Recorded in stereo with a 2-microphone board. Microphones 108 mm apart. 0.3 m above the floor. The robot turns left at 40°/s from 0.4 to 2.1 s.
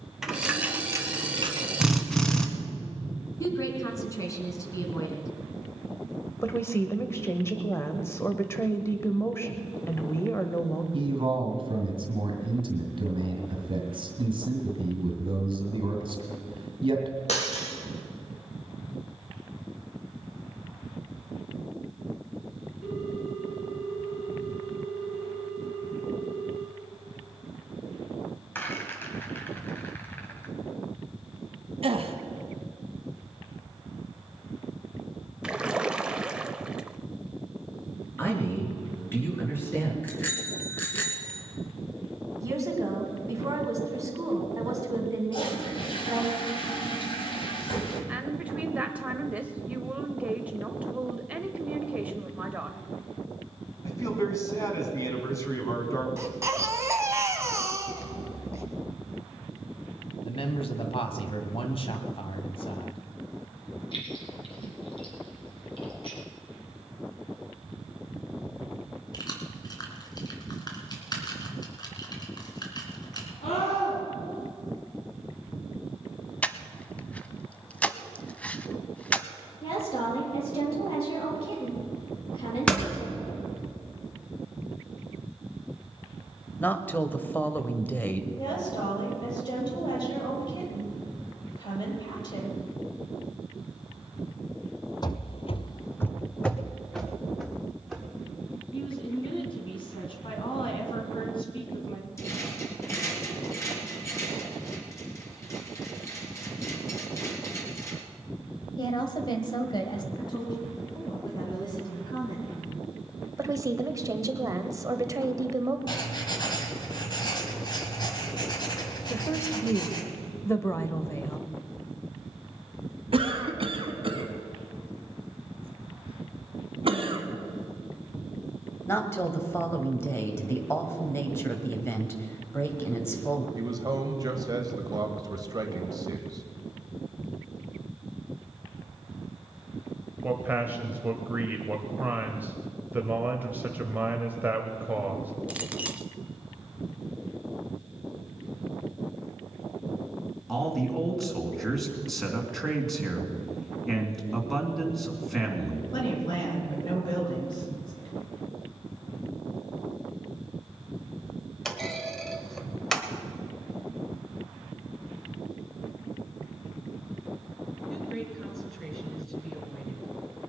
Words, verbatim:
Too great concentration is to be avoided. But we see them exchange a glance or betray a deep emotion, and we are no longer. Evolved from its more intimate domain of effects in sympathy with those of the orchestra. Yet, I mean, do you understand? Years ago, before I was through school, I was to have been married. But And between that time and this, you will engage not to hold any communication with my daughter. I feel very sad as the anniversary of our dark. The members of the posse heard one shot fired inside. Yes, darling, as gentle as your own kitten. Come and take it. Not till the following day. Yes, darling, as gentle as your own kitten. Come and pat him. He was admitted to be such by all I ever heard speak of my... He had also been so good as I told you before without eliciting comment. But we see them exchange a glance or betray a deep emotion. The first view, the bridal veil. Not till the following day did the awful nature of the event break in its full. He was home just as the clocks were striking six. What passions, what greed, what crimes the knowledge of such a mind as that would cause. All the old soldiers set up trades here, and abundance of family. Plenty of land, but no buildings. Too great concentration is to be avoided.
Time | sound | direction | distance
0.2 | a dropped coin | 5° right (ahead or behind) | 1.1 m
1.8 | a drill | 5° right (ahead or behind) | 1.5 m
3.4 | a woman speaking | 30° left (ahead or behind) | 2.5 m
6.4 | a woman speaking | 25° left (ahead or behind) | 0.9 m
10.9 | a man speaking | 50° right (ahead or behind) | 2.5 m
17.3 | breaking glass | 75° left (ahead or behind) | 3.5 m
22.8 | a ringtone | 80° left | 5 m
28.6 | a rattle | 20° left (ahead or behind) | 1.9 m
31.8 | a gasp | 60° right (ahead or behind) | 1.2 m
35.4 | a splash | 10° right (ahead or behind) | 0.8 m
38.2 | a man speaking | 20° left (ahead or behind) | 4.5 m
40.0 | a bicycle bell | 15° left (ahead or behind) | 3 m
42.4 | a woman speaking | 30° right (ahead or behind) | 3 m
45.3 | a toilet flushing | 50° left (ahead or behind) | 2.5 m
48.1 | a woman speaking | 15° right (ahead or behind) | 1.0 m
53.9 | a man speaking | 30° left (ahead or behind) | 2.5 m
56.2 | a baby crying | 25° right (ahead or behind) | 1.6 m
60.2 | a man speaking | 55° left (ahead or behind) | 1.8 m
63.9 | keys jangling | 50° left (ahead or behind) | 3.5 m
69.1 | keys jangling | 35° left (ahead or behind) | 2.5 m
73.4 | a scream | 75° left (ahead or behind) | 3.5 m
76.4 | breathing | 10° left (ahead or behind) | 0.7 m
79.6 | a woman speaking | 50° left (ahead or behind) | 6 m
82.7 | a door slam | 10° left (ahead or behind) | 2.5 m
86.6 | a woman speaking | 15° left (ahead or behind) | 1.0 m
88.4 | a woman speaking | 45° left (ahead or behind) | 6.5 m
95.0 | running footsteps | 40° left (ahead or behind) | 0.7 m
98.7 | a woman speaking | 50° left (ahead or behind) | 3.5 m
102.2 | a rattle | 25° left (ahead or behind) | 3 m
108.8 | a woman speaking | 40° left (ahead or behind) | 1.6 m
110.2 | a woman speaking | 40° left (ahead or behind) | 3 m
113.4 | a woman speaking | 30° right (ahead or behind) | 1.2 m
115.9 | writing | 40° left (ahead or behind) | 1.8 m
119.1 | a woman speaking | 25° left (ahead or behind) | 1.0 m
123.1 | a cough | 55° right (ahead or behind) | 2 m
128.9 | a woman speaking | 20° left (ahead or behind) | 1.7 m
133.6 | a man speaking | 35° right (ahead or behind) | 1.7 m
140.2 | a man speaking | 15° right (ahead or behind) | 1.2 m
145.5 | a clink | 15° right (ahead or behind) | 0.8 m
150.5 | a man speaking | centre (ahead or behind) | 2.5 m
155.9 | a woman speaking | 45° left (ahead or behind) | 5 m
161.7 | a clunk | 5° left (ahead or behind) | 1.5 m
167.9 | a woman speaking | 5° left (ahead or behind) | 6 m